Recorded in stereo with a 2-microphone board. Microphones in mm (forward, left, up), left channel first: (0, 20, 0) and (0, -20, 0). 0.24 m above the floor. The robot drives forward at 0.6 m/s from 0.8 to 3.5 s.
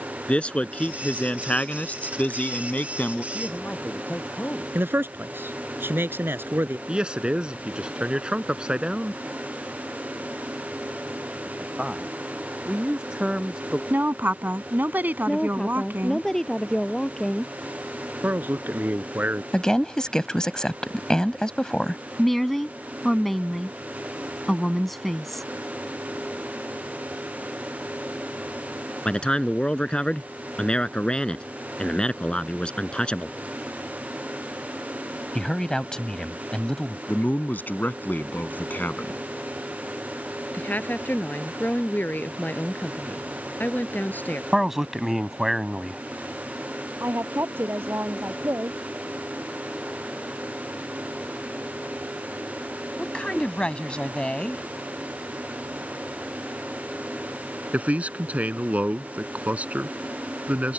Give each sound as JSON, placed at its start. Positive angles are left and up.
{"t": 0.3, "sound": "a man speaking", "side_deg": 30}
{"t": 3.3, "sound": "a man speaking", "side_deg": 45}
{"t": 4.8, "sound": "a man speaking", "side_deg": -65}
{"t": 6.9, "sound": "a man speaking", "side_deg": -25}
{"t": 11.5, "sound": "a man speaking", "side_deg": -20}
{"t": 13.9, "sound": "a woman speaking", "side_deg": -50}
{"t": 15.3, "sound": "a woman speaking", "side_deg": 10}
{"t": 18.2, "sound": "a man speaking", "side_deg": -50}
{"t": 19.5, "sound": "a woman speaking", "side_deg": 20}
{"t": 22.2, "sound": "a woman speaking", "side_deg": 5}
{"t": 29.1, "sound": "a man speaking", "side_deg": 25}
{"t": 35.4, "sound": "a man speaking", "side_deg": 20}
{"t": 37.1, "sound": "a man speaking", "side_deg": 50}
{"t": 40.5, "sound": "a woman speaking", "side_deg": 50}
{"t": 44.5, "sound": "a man speaking", "side_deg": -5}
{"t": 47.0, "sound": "a woman speaking", "side_deg": -65}
{"t": 53.0, "sound": "a woman speaking", "side_deg": 30}
{"t": 57.7, "sound": "a man speaking", "side_deg": -40}